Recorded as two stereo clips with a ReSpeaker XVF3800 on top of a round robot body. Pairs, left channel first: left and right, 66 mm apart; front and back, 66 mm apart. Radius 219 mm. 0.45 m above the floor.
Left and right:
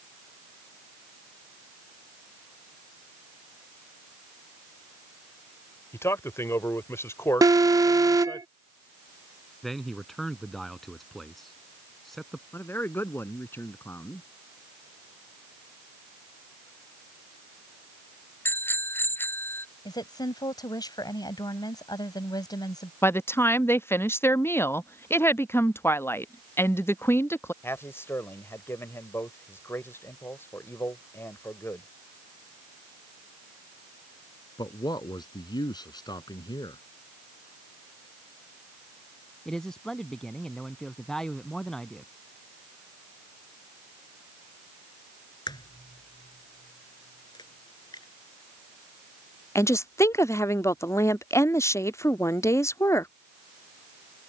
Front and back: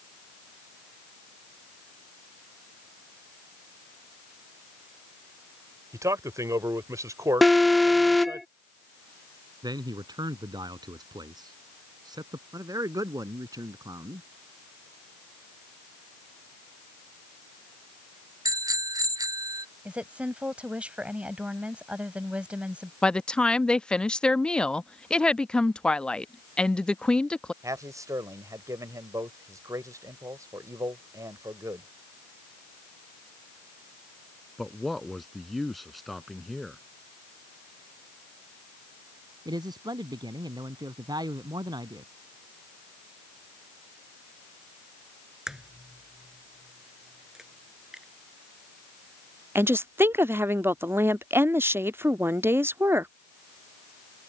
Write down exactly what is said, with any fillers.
He talked the thing over with Missus Cork. Then he returned the dial to its place. Set the... What a very good one, returned the clown. Is it sinful to wish for any adornments other than wisdom and... Sub- By the time they finished their meal, it had become twilight, and the queen declared... Hattie Sterling had given him both his greatest impulse for evil and for good. But what was the use of stopping here? It is a splendid beginning, and no one feels the value of it more than I do. And just think of having both the lamp and the shade for one day's work.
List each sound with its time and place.
5.9 s a man speaking: 140° left
7.4 s an alarm: 90° right
9.6 s a man speaking: straight behind
12.5 s a man speaking: 150° left
18.4 s a bicycle bell: 150° left
19.9 s a woman speaking: 105° left
23.0 s a woman speaking: 70° left
27.6 s a man speaking: 145° left
34.6 s a man speaking: 90° left
39.5 s a man speaking: 170° left
45.5 s a crack: 95° left
49.5 s a woman speaking: 130° left